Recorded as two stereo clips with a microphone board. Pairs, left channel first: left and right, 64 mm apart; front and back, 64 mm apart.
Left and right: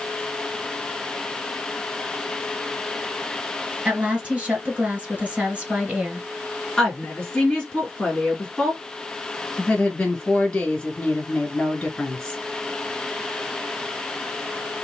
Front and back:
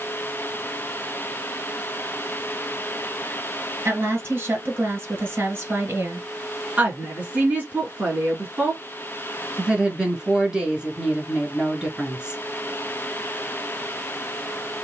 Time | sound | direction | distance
3.9 | a woman speaking | 150° right | 1.6 m
6.8 | a woman speaking | 155° left | 1.4 m
9.6 | a woman speaking | 135° left | 1.0 m